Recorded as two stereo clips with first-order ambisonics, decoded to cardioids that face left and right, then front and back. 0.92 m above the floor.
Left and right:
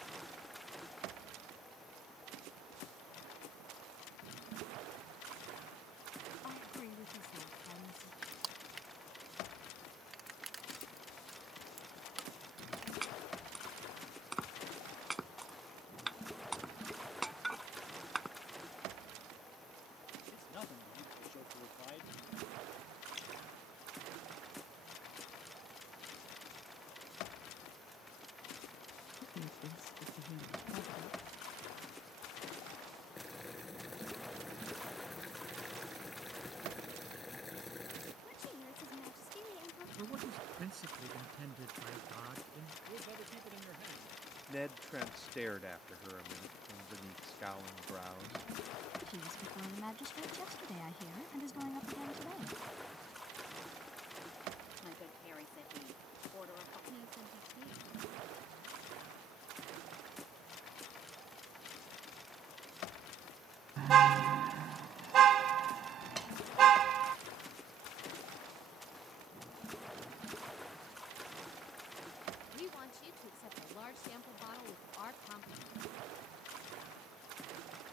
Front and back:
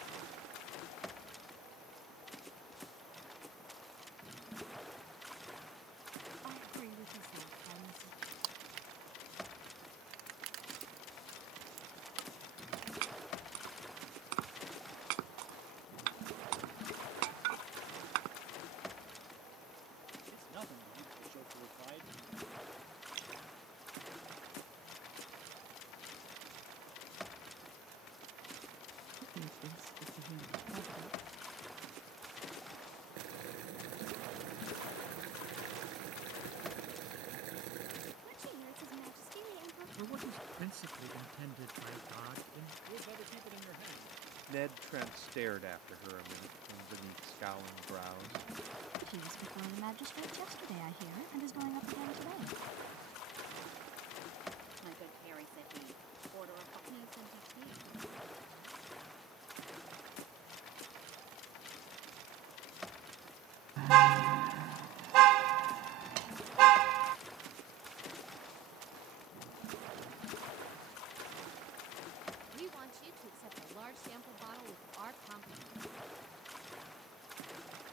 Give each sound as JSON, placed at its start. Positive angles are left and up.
{"t": 6.4, "sound": "a woman speaking", "azimuth_deg": 140}
{"t": 8.2, "sound": "crushing", "azimuth_deg": -160}
{"t": 13.0, "sound": "chopping", "azimuth_deg": -175}
{"t": 20.3, "sound": "a man speaking", "azimuth_deg": 145}
{"t": 23.1, "sound": "dripping", "azimuth_deg": 175}
{"t": 29.2, "sound": "a woman speaking", "azimuth_deg": 130}
{"t": 33.2, "sound": "boiling", "azimuth_deg": 170}
{"t": 38.2, "sound": "a woman speaking", "azimuth_deg": 170}
{"t": 40.0, "sound": "a man speaking", "azimuth_deg": -155}
{"t": 42.9, "sound": "a man speaking", "azimuth_deg": -145}
{"t": 44.5, "sound": "a man speaking", "azimuth_deg": 180}
{"t": 49.0, "sound": "a woman speaking", "azimuth_deg": 175}
{"t": 54.8, "sound": "a woman speaking", "azimuth_deg": 160}
{"t": 56.9, "sound": "a woman speaking", "azimuth_deg": -145}
{"t": 63.8, "sound": "a car horn", "azimuth_deg": -145}
{"t": 66.2, "sound": "sawing", "azimuth_deg": -170}
{"t": 72.5, "sound": "a woman speaking", "azimuth_deg": 130}